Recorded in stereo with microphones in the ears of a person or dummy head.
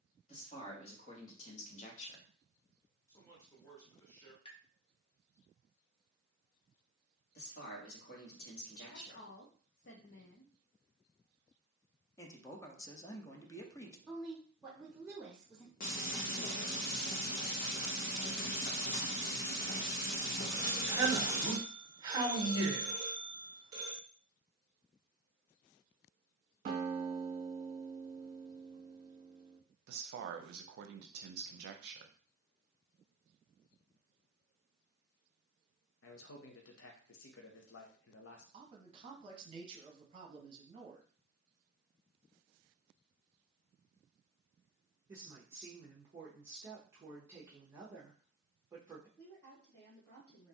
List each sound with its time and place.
0.3 s a man speaking: 40° left (ahead or behind), 1.9 m; by 2.2 s 50° left (ahead or behind), 0.7 m
3.1 s a man speaking: 20° left (ahead or behind), 1.4 m
4.5 s tapping: 30° left (ahead or behind), 0.8 m
7.3 s a man speaking: 55° left (ahead or behind), 1.6 m
8.9 s a woman speaking: 65° left (ahead or behind), 0.7 m
12.2 s a man speaking: 20° left (ahead or behind), 0.6 m
14.1 s a woman speaking: 5° right (ahead or behind), 0.8 m
15.8 s frying: 55° left (ahead or behind), 0.8 m
20.6 s a man speaking: 25° right (ahead or behind), 0.8 m
26.6 s a guitar: 40° right (ahead or behind), 1.1 m
29.9 s a man speaking: 65° right (ahead or behind), 0.6 m
36.0 s a man speaking: 80° left, 0.7 m
38.5 s a man speaking: 35° right (ahead or behind), 0.9 m
45.1 s a woman speaking: 15° right (ahead or behind), 0.8 m
49.2 s a woman speaking: 25° left (ahead or behind), 1.3 m